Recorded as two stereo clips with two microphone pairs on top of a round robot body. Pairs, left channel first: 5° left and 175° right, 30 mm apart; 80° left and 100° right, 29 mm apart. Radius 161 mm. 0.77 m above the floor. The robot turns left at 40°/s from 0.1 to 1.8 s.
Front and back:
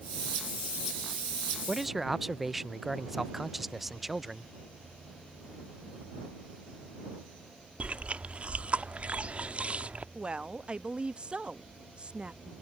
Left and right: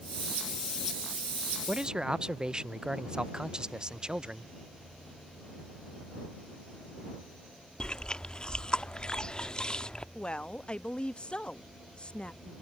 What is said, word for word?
What is your observation regarding self-consciousness in children? Well, I believe so, Snappy.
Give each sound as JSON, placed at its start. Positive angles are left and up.
{"t": 1.7, "sound": "a man speaking", "azimuth_deg": -105}
{"t": 7.8, "sound": "chewing", "azimuth_deg": 140}
{"t": 10.2, "sound": "a woman speaking", "azimuth_deg": 135}